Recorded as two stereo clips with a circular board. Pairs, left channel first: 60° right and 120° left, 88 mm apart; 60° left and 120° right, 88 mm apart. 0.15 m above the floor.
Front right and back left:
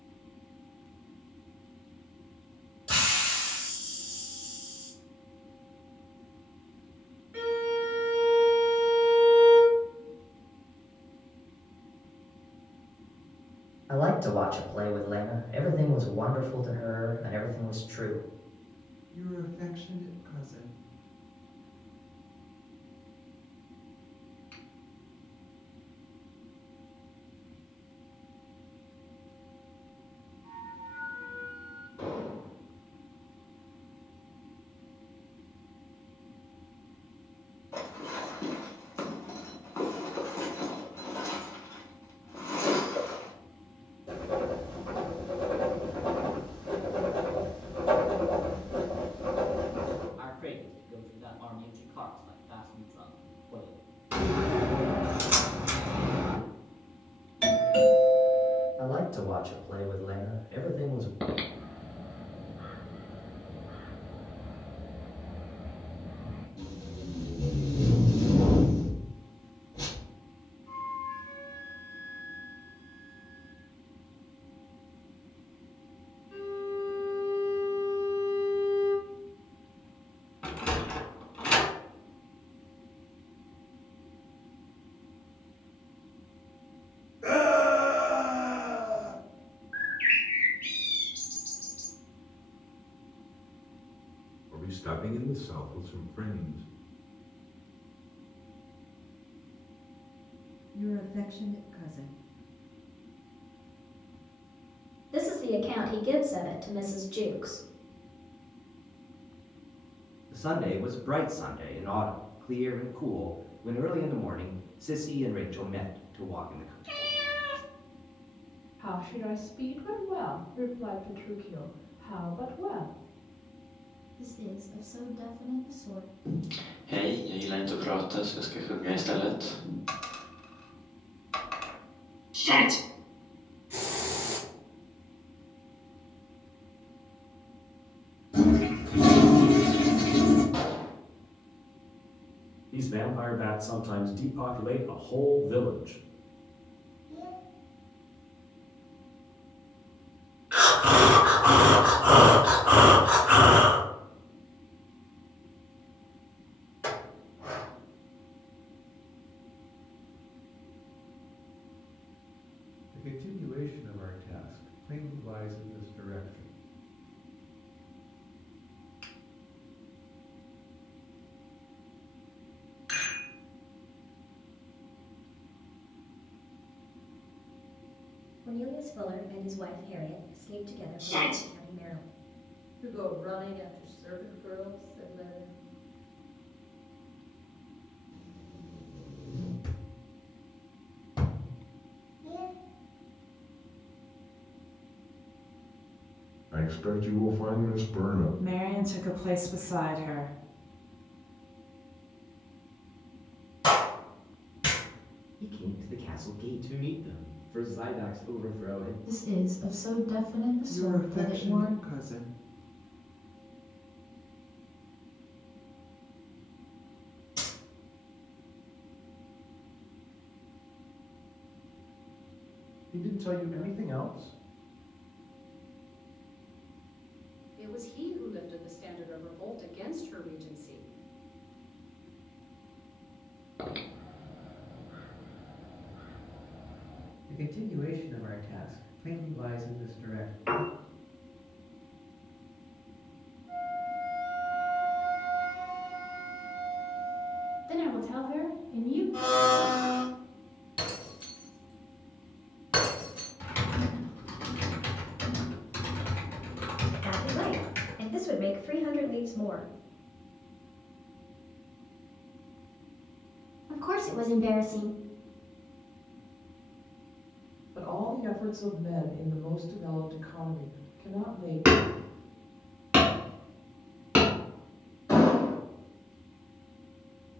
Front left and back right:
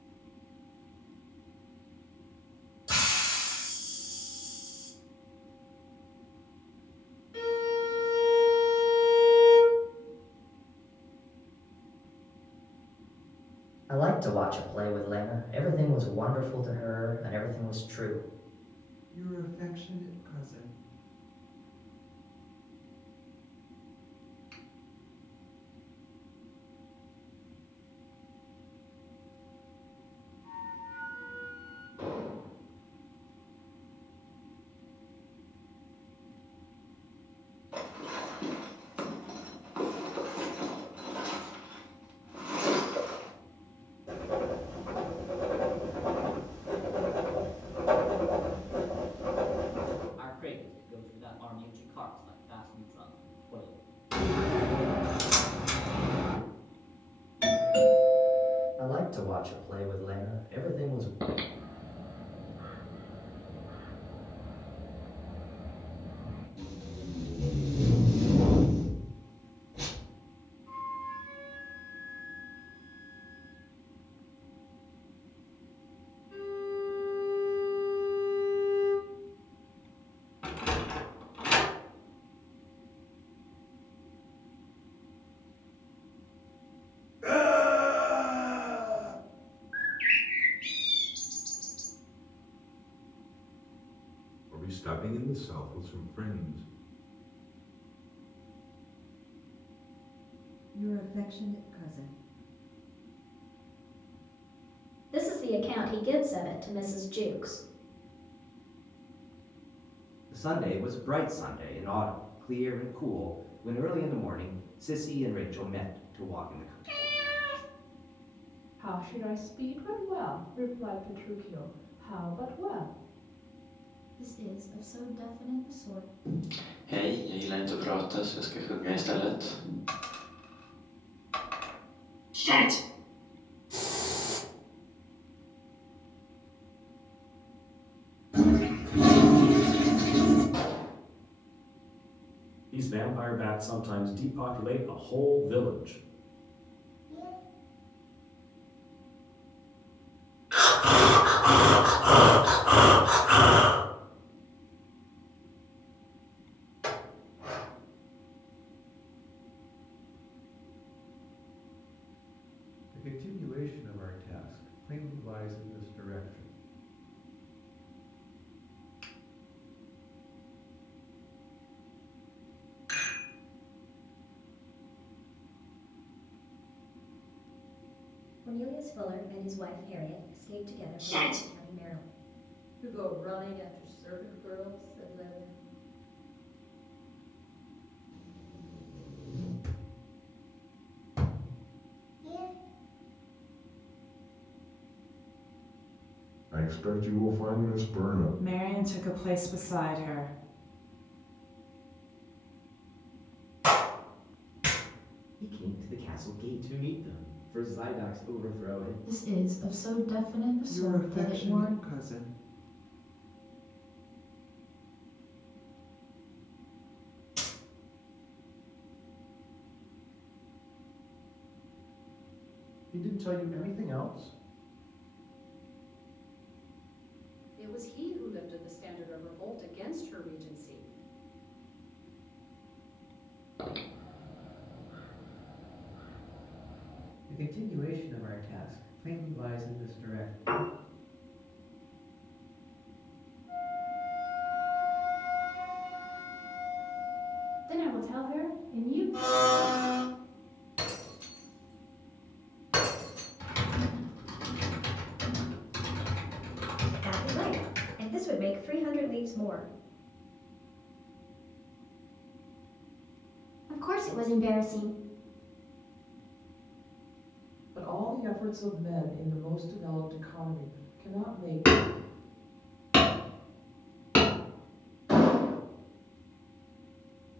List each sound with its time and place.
2.9 s a hiss: 20° left, 1.4 m
7.3 s a violin: 60° left, 1.0 m
13.9 s a man speaking: 5° right, 1.7 m
19.1 s a woman speaking: 20° left, 2.0 m
24.5 s a finger snap: 10° right, 1.2 m
30.4 s a flute: 55° right, 1.7 m
32.0 s an explosion: 75° right, 1.8 m
37.7 s dishes clattering: 55° right, 0.9 m
44.1 s writing: 55° right, 1.5 m
50.2 s a man speaking: 75° left, 1.4 m
54.1 s a door slam: 150° left, 0.7 m
57.4 s a doorbell: 10° left, 1.9 m
58.8 s a man speaking: 60° right, 1.5 m
61.2 s breathing: 140° right, 0.8 m
66.6 s tape being pulled: 35° right, 1.5 m
70.7 s a flute: 35° right, 2.0 m
76.3 s a violin: 30° left, 1.1 m
80.4 s a sliding door: straight ahead, 0.5 m
87.2 s a shout: 50° right, 1.9 m
89.7 s a bird: 10° right, 0.8 m
94.5 s a man speaking: 30° right, 1.7 m
100.7 s a woman speaking: 105° right, 1.6 m
105.1 s a woman speaking: 40° left, 1.4 m
110.3 s a man speaking: 35° left, 1.5 m
116.8 s a cat meowing: 30° left, 1.2 m
118.8 s a woman speaking: 75° right, 1.7 m
124.2 s a woman speaking: 110° left, 1.3 m
126.2 s singing: 30° left, 1.7 m
129.9 s a dropped coin: 10° left, 0.5 m
132.3 s a shout: 150° right, 1.4 m
133.7 s a hiss: 60° left, 1.1 m
138.3 s a toilet flushing: 50° right, 1.4 m
140.5 s a gunshot: 20° left, 0.7 m
142.7 s a man speaking: 45° right, 1.5 m
147.1 s a child speaking: 20° left, 1.0 m
150.5 s breathing: 170° left, 0.8 m
156.8 s a clink: 10° right, 1.4 m
162.9 s a man speaking: 120° left, 1.5 m
169.0 s a finger snap: 5° right, 1.0 m
172.9 s a rattle: 25° left, 1.8 m
178.4 s a woman speaking: 15° left, 1.9 m
181.0 s a shout: 60° right, 1.1 m
182.8 s a woman speaking: 35° left, 1.5 m
188.1 s tape being pulled: 5° right, 1.2 m
189.6 s a thud: 70° right, 1.4 m
192.2 s a child speaking: 30° right, 0.8 m
196.5 s a man speaking: 125° right, 1.4 m
198.4 s a woman speaking: 110° left, 1.2 m
203.6 s a clap: 50° right, 2.0 m
205.4 s a man speaking: 105° right, 1.1 m
209.1 s a woman speaking: 120° left, 1.3 m
210.7 s a woman speaking: 90° left, 1.0 m
217.4 s a dropped coin: 25° right, 1.0 m
222.9 s a man speaking: 25° right, 2.0 m
227.6 s a woman speaking: 35° left, 1.2 m
233.6 s breathing: 50° left, 0.6 m
237.3 s a man speaking: 80° right, 1.6 m
240.5 s a piano: 30° left, 1.0 m
243.5 s a flute: 15° left, 2.0 m
247.7 s a woman speaking: 100° right, 1.7 m
249.1 s a blender: 10° left, 1.4 m
250.8 s breaking glass: 50° right, 1.9 m
253.4 s typing on a keyboard: 5° left, 1.4 m
257.0 s a woman speaking: 55° right, 1.2 m
263.7 s a woman speaking: 125° left, 1.2 m
267.8 s a woman speaking: 85° right, 1.8 m
271.6 s hammering: 85° left, 1.1 m
275.1 s an explosion: 30° right, 2.0 m